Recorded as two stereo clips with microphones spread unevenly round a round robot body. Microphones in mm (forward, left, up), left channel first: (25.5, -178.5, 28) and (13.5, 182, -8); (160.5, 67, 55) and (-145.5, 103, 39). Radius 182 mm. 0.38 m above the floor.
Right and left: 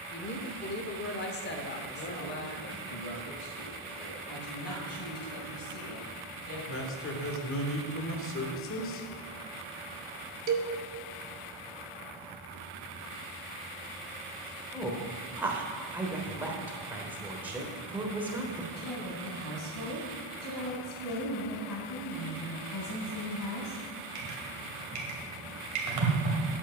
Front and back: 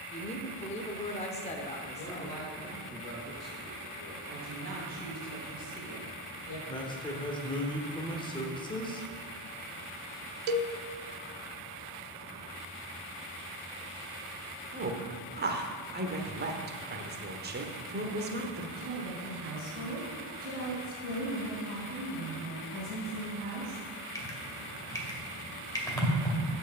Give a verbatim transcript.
You needn't believe a word I said about this. Pastor has moved from the services. Oh, ah, I recollect, Frank's lordship, for it was not the Kelvin household. Did I explain what happened in my cousin's house?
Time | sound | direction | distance
0.1 | a woman speaking | 55° right | 0.8 m
1.9 | a man speaking | 85° right | 4 m
4.3 | a woman speaking | 125° right | 3 m
6.7 | a man speaking | 75° right | 1.0 m
10.5 | a cowbell | 160° left | 0.6 m
14.7 | a woman speaking | 165° left | 1.1 m
18.8 | a woman speaking | 125° right | 3 m
24.1 | dripping | 70° left | 2 m